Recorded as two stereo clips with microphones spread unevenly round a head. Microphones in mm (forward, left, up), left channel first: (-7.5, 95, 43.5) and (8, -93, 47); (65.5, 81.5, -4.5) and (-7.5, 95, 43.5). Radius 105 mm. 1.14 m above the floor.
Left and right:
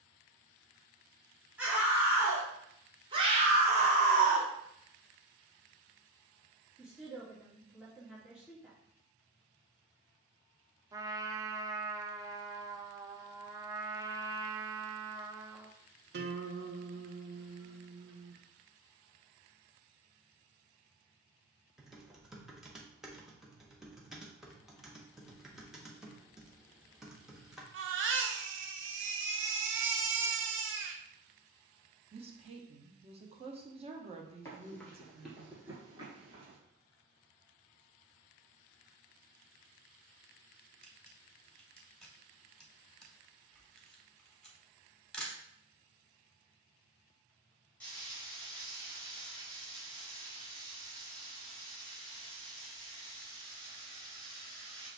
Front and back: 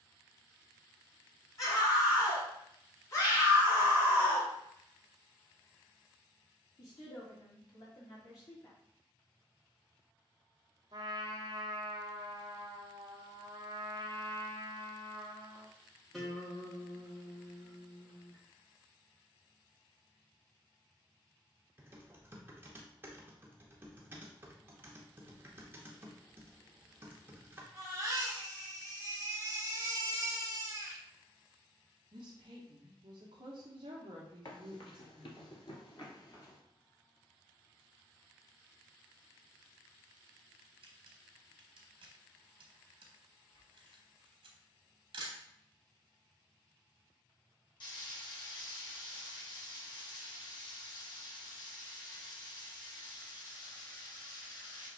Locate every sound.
1.6 s a scream: 5° right, 2 m; by 4.5 s 55° right, 1.3 m
6.8 s a woman speaking: straight ahead, 2.0 m
10.9 s a trumpet: 160° right, 0.5 m
16.1 s a guitar: 75° right, 0.9 m
21.8 s typing on a keyboard: 170° right, 0.6 m
27.7 s a baby crying: 105° right, 0.7 m
32.1 s a woman speaking: 140° right, 0.9 m
34.5 s running footsteps: 25° left, 1.3 m; by 36.6 s 90° right, 1.2 m
40.8 s a camera shutter: straight behind, 1.1 m
47.8 s frying: 10° left, 2.5 m